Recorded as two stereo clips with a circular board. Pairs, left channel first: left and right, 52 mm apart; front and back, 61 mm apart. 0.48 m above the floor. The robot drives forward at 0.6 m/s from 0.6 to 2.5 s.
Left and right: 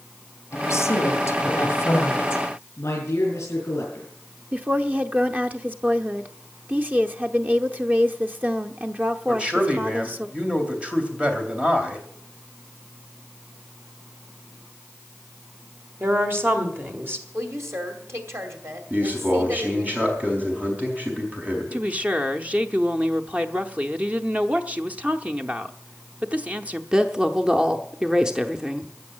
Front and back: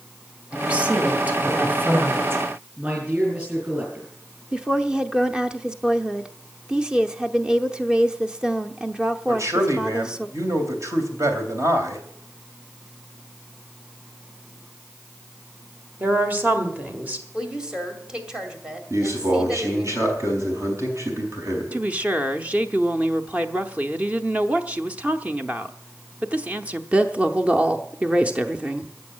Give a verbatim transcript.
My dear Mister Collector. Before he had grown out of his boyhood, Theseus had been able to raise the stone and draw forth his father's sword. Surely, man, you know the truth better than I. There are some things. Will you, sir, take charge of it? The use of all machine shotguns in hunting should be prohibited. To be sure, Jegu only replied roughly that he didn't know what she was talking about. But this answer... Death leveled all, erased everything.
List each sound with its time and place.
0.5 s a woman speaking: 105° left, 2 m; by 2.4 s 130° left, 2.5 m
2.8 s a man speaking: 125° left, 6.5 m
4.5 s a woman speaking: 115° right, 0.8 m
9.3 s a man speaking: 155° right, 2.5 m
16.0 s a woman speaking: 125° right, 2.0 m
17.3 s a woman speaking: 105° right, 2 m
18.9 s a man speaking: 145° right, 4.5 m
21.7 s a woman speaking: 135° right, 0.8 m
26.9 s a woman speaking: 150° right, 0.7 m